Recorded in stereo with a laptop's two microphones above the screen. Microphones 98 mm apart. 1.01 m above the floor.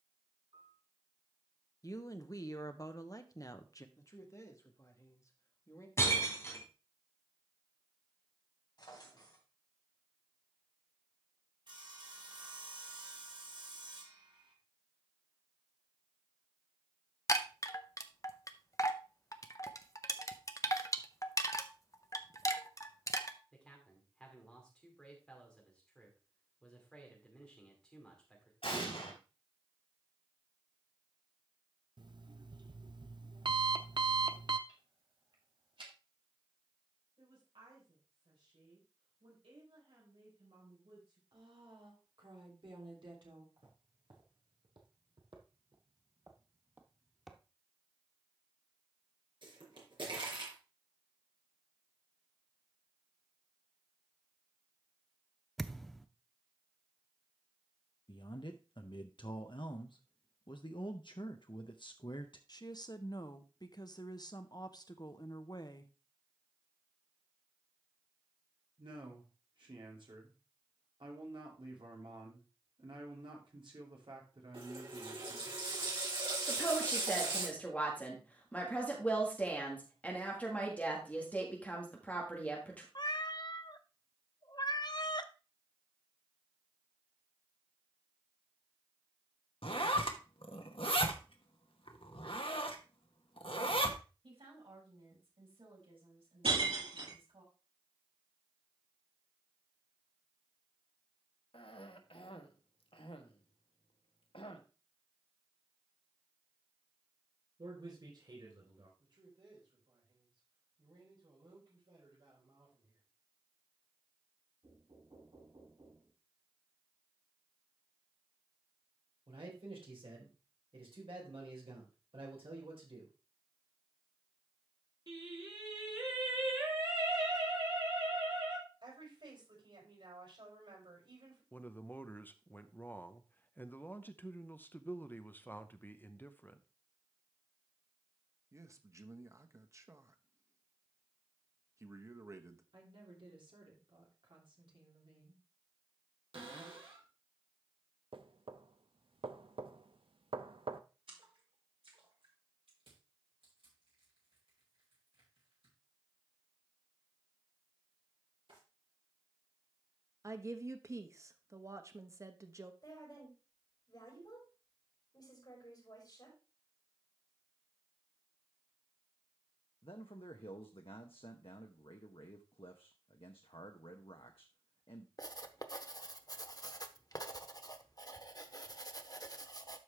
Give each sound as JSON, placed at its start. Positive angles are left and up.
{"t": 0.5, "sound": "a piano", "side_deg": -85, "distance_m": 7.0}
{"t": 1.8, "sound": "a woman speaking", "side_deg": 40, "distance_m": 0.8}
{"t": 4.0, "sound": "a man speaking", "side_deg": 35, "distance_m": 1.2}
{"t": 6.0, "sound": "breaking glass", "side_deg": 30, "distance_m": 2.0}
{"t": 8.8, "sound": "a drawer", "side_deg": 50, "distance_m": 2.5}
{"t": 11.7, "sound": "sawing", "side_deg": -60, "distance_m": 1.7}
{"t": 17.3, "sound": "a chime", "side_deg": 35, "distance_m": 0.6}
{"t": 23.5, "sound": "a man speaking", "side_deg": 10, "distance_m": 2.5}
{"t": 28.6, "sound": "an explosion", "side_deg": 85, "distance_m": 3.0}
{"t": 32.0, "sound": "an alarm clock", "side_deg": -55, "distance_m": 0.7}
{"t": 34.7, "sound": "ticking", "side_deg": -65, "distance_m": 1.9}
{"t": 37.2, "sound": "a woman speaking", "side_deg": -85, "distance_m": 4.0}
{"t": 41.3, "sound": "a woman speaking", "side_deg": -60, "distance_m": 3.0}
{"t": 43.6, "sound": "footsteps", "side_deg": -65, "distance_m": 3.0}
{"t": 49.4, "sound": "a pop", "side_deg": -65, "distance_m": 3.5}
{"t": 55.6, "sound": "a thud", "side_deg": 0, "distance_m": 0.5}
{"t": 58.1, "sound": "a man speaking", "side_deg": 60, "distance_m": 0.5}
{"t": 62.5, "sound": "a woman speaking", "side_deg": 45, "distance_m": 0.8}
{"t": 68.8, "sound": "a man speaking", "side_deg": -65, "distance_m": 3.0}
{"t": 74.5, "sound": "a running tap", "side_deg": -90, "distance_m": 5.0}
{"t": 76.5, "sound": "a woman speaking", "side_deg": 15, "distance_m": 1.6}
{"t": 83.0, "sound": "a cat meowing", "side_deg": 50, "distance_m": 0.5}
{"t": 89.6, "sound": "a zipper", "side_deg": 80, "distance_m": 1.0}
{"t": 94.2, "sound": "a woman speaking", "side_deg": -80, "distance_m": 6.0}
{"t": 96.4, "sound": "breaking glass", "side_deg": -85, "distance_m": 6.5}
{"t": 101.5, "sound": "a cough", "side_deg": 80, "distance_m": 1.2}
{"t": 107.6, "sound": "a man speaking", "side_deg": -55, "distance_m": 4.0}
{"t": 109.0, "sound": "a man speaking", "side_deg": -70, "distance_m": 4.0}
{"t": 114.6, "sound": "knocking", "side_deg": -75, "distance_m": 5.5}
{"t": 119.3, "sound": "a man speaking", "side_deg": -80, "distance_m": 3.5}
{"t": 125.1, "sound": "singing", "side_deg": -50, "distance_m": 2.5}
{"t": 128.8, "sound": "a woman speaking", "side_deg": -70, "distance_m": 6.0}
{"t": 131.5, "sound": "a man speaking", "side_deg": 20, "distance_m": 0.6}
{"t": 138.5, "sound": "a man speaking", "side_deg": -35, "distance_m": 1.1}
{"t": 142.7, "sound": "a woman speaking", "side_deg": -65, "distance_m": 3.0}
{"t": 146.3, "sound": "a cupboard door", "side_deg": -85, "distance_m": 2.5}
{"t": 148.1, "sound": "knocking", "side_deg": -75, "distance_m": 0.5}
{"t": 151.1, "sound": "a splash", "side_deg": -75, "distance_m": 2.5}
{"t": 152.8, "sound": "crushing", "side_deg": -80, "distance_m": 5.0}
{"t": 158.5, "sound": "a drawer", "side_deg": -75, "distance_m": 5.5}
{"t": 160.2, "sound": "a woman speaking", "side_deg": -35, "distance_m": 1.1}
{"t": 162.8, "sound": "a woman speaking", "side_deg": 45, "distance_m": 5.5}
{"t": 169.8, "sound": "a man speaking", "side_deg": 75, "distance_m": 0.8}
{"t": 175.2, "sound": "writing", "side_deg": 45, "distance_m": 0.8}